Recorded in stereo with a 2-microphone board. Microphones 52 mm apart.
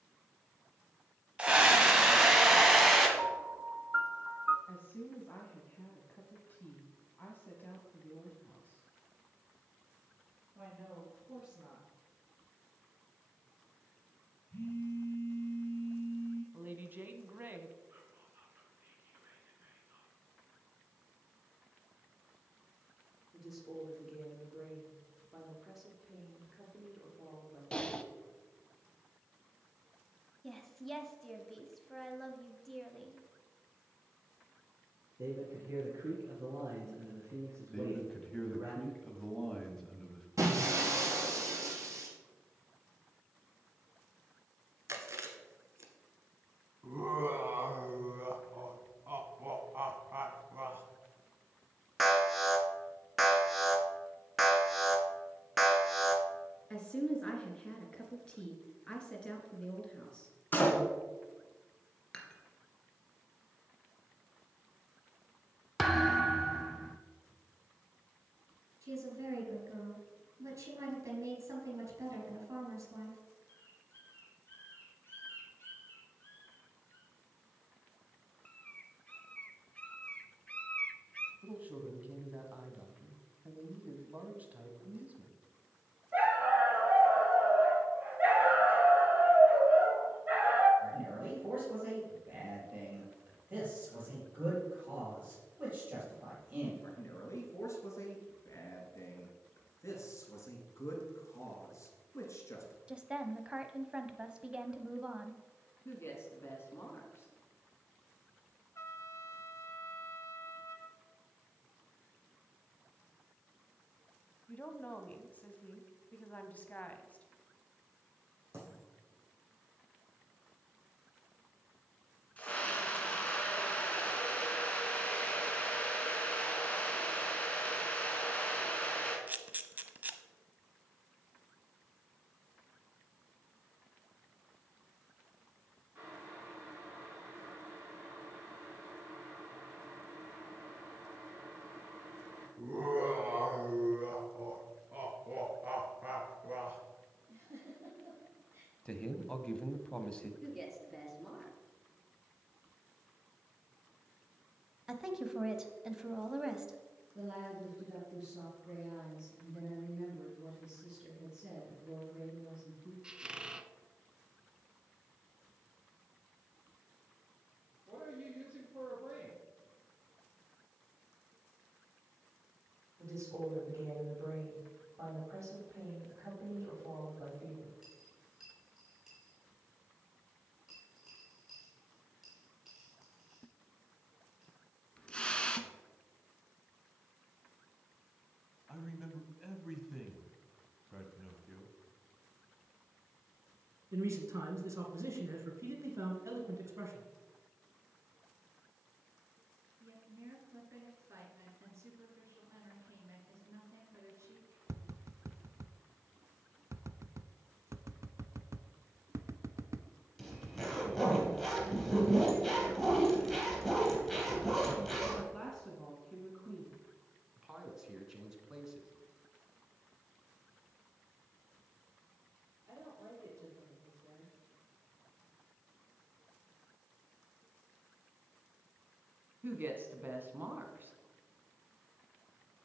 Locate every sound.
1.4 s a scream: 20° right (ahead or behind), 1.3 m; by 3.1 s centre (ahead or behind), 1.7 m
3.2 s a piano: 10° right (ahead or behind), 0.9 m
4.7 s a woman speaking: 35° left (ahead or behind), 1.6 m
10.6 s a woman speaking: 25° right (ahead or behind), 4.5 m
14.5 s a phone buzzing: 40° left (ahead or behind), 2.5 m
16.5 s a woman speaking: 35° right (ahead or behind), 1.2 m
17.9 s whispering: 45° right (ahead or behind), 3 m
23.3 s a woman speaking: 5° right (ahead or behind), 3.5 m
27.7 s typing on a keyboard: 20° left (ahead or behind), 0.9 m
30.4 s a woman speaking: 5° left (ahead or behind), 1.2 m
35.2 s a man speaking: 65° right (ahead or behind), 2.5 m
37.7 s a man speaking: 10° left (ahead or behind), 1.5 m
40.4 s breaking glass: 75° right (ahead or behind), 4.5 m
44.9 s chewing: 60° right (ahead or behind), 1.7 m
46.8 s laughter: 45° right (ahead or behind), 1.9 m
52.0 s an alarm: centre (ahead or behind), 1.9 m
56.7 s a woman speaking: 15° left (ahead or behind), 2.5 m
60.5 s a door slam: 35° left (ahead or behind), 2 m
62.1 s dishes clattering: 15° left (ahead or behind), 2.5 m
65.8 s a thud: centre (ahead or behind), 1.0 m
68.8 s a woman speaking: 70° right (ahead or behind), 4.5 m
73.5 s a bird: 45° left (ahead or behind), 3 m
78.5 s a bird: 25° left (ahead or behind), 0.5 m
81.4 s a man speaking: 30° right (ahead or behind), 1.7 m
86.1 s a dog barking: 30° right (ahead or behind), 2.5 m
90.8 s a man speaking: 35° right (ahead or behind), 6.5 m
96.8 s a man speaking: 65° left (ahead or behind), 3 m
102.9 s a woman speaking: 20° right (ahead or behind), 1.0 m
105.8 s a woman speaking: 50° left (ahead or behind), 3 m
108.8 s a trumpet: 60° left (ahead or behind), 0.8 m
114.5 s a woman speaking: 30° left (ahead or behind), 1.3 m
118.5 s a dropped coin: 55° right (ahead or behind), 5 m
122.4 s a scream: 25° left (ahead or behind), 2.5 m
129.3 s a camera shutter: 30° right (ahead or behind), 0.8 m
135.9 s boiling: 35° right (ahead or behind), 6 m
142.6 s laughter: 35° right (ahead or behind), 3 m
147.3 s a giggle: 50° right (ahead or behind), 5 m
148.8 s a man speaking: 20° left (ahead or behind), 1.0 m
150.4 s a woman speaking: centre (ahead or behind), 3.5 m
154.9 s a woman speaking: 10° right (ahead or behind), 1.0 m
157.2 s a woman speaking: 15° right (ahead or behind), 5.5 m
163.0 s a squeak: 15° right (ahead or behind), 0.6 m
167.9 s a woman speaking: 25° right (ahead or behind), 5.5 m
173.0 s a woman speaking: 65° right (ahead or behind), 6.5 m
177.8 s a dropped coin: 5° right (ahead or behind), 4 m
183.4 s a splash: 20° left (ahead or behind), 0.8 m
188.7 s a man speaking: 5° right (ahead or behind), 1.3 m
193.9 s a man speaking: 65° right (ahead or behind), 2.5 m
199.8 s a woman speaking: 60° right (ahead or behind), 3.5 m
204.7 s tapping: 65° right (ahead or behind), 0.5 m
210.2 s a zipper: centre (ahead or behind), 3.5 m
215.3 s a woman speaking: 5° left (ahead or behind), 2 m
217.4 s a man speaking: 10° right (ahead or behind), 1.9 m
222.7 s a woman speaking: 70° right (ahead or behind), 5 m
229.4 s a woman speaking: 40° right (ahead or behind), 1.7 m